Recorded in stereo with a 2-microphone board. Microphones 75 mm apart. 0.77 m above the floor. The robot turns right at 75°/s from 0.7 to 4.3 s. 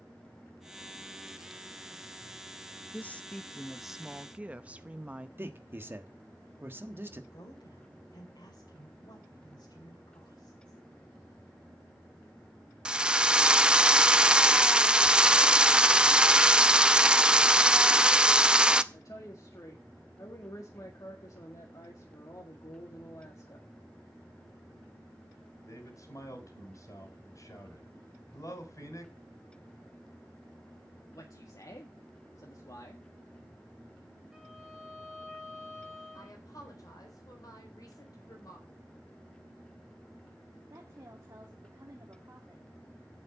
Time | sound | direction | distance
2.9 | a woman speaking | 25° left (ahead or behind) | 0.6 m
5.4 | a man speaking | 30° right (ahead or behind) | 1.3 m
7.3 | a woman speaking | 75° left (ahead or behind) | 3 m
12.8 | a drill | 10° right (ahead or behind) | 0.5 m
18.9 | a woman speaking | 50° left (ahead or behind) | 1.8 m
25.7 | a man speaking | 45° left (ahead or behind) | 3.5 m
31.1 | a man speaking | 50° left (ahead or behind) | 1.6 m
34.3 | a violin | 5° right (ahead or behind) | 2.5 m
36.1 | a woman speaking | 50° left (ahead or behind) | 3.5 m
40.7 | a woman speaking | 40° right (ahead or behind) | 1.8 m